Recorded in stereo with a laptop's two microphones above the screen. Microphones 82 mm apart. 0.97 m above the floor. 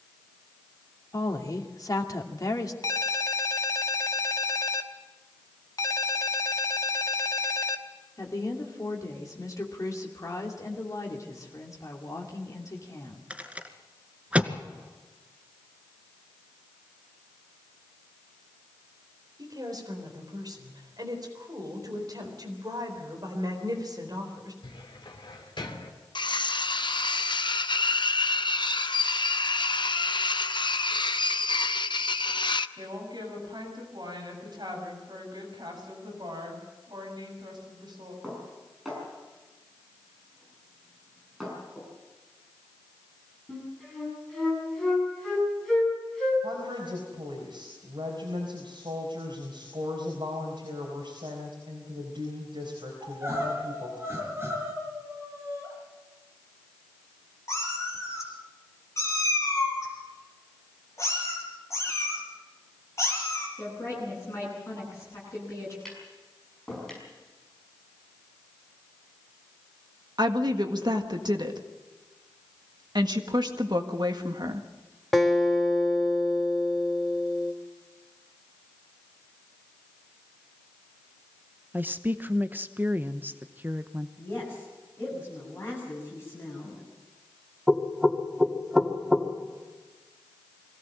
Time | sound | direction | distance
1.1 | a woman speaking | 45° left (ahead or behind) | 2.5 m
2.8 | a ringtone | 45° left (ahead or behind) | 0.9 m
8.2 | a woman speaking | 45° left (ahead or behind) | 2.5 m
13.3 | a rattle | 15° right (ahead or behind) | 1.9 m
19.4 | a woman speaking | 50° right (ahead or behind) | 4 m
24.6 | a cupboard door | 85° left | 2.5 m
26.1 | cutlery clinking | 70° left (ahead or behind) | 0.5 m
32.8 | a woman speaking | 55° right (ahead or behind) | 6.5 m
38.2 | dishes clattering | centre (ahead or behind) | 6.5 m
43.5 | a flute | 5° left (ahead or behind) | 5.5 m
46.4 | a woman speaking | 80° right | 4 m
53.0 | crying | 25° right (ahead or behind) | 5 m
57.5 | a cat meowing | 40° left (ahead or behind) | 3.5 m
63.6 | a woman speaking | 35° left (ahead or behind) | 9.5 m
65.8 | tapping | 5° left (ahead or behind) | 6 m
70.2 | a woman speaking | 60° right (ahead or behind) | 1.7 m
75.1 | a guitar | 5° left (ahead or behind) | 3 m
81.7 | a woman speaking | 25° right (ahead or behind) | 0.9 m
84.2 | a woman speaking | 30° left (ahead or behind) | 8 m
87.7 | knocking | 5° right (ahead or behind) | 1.9 m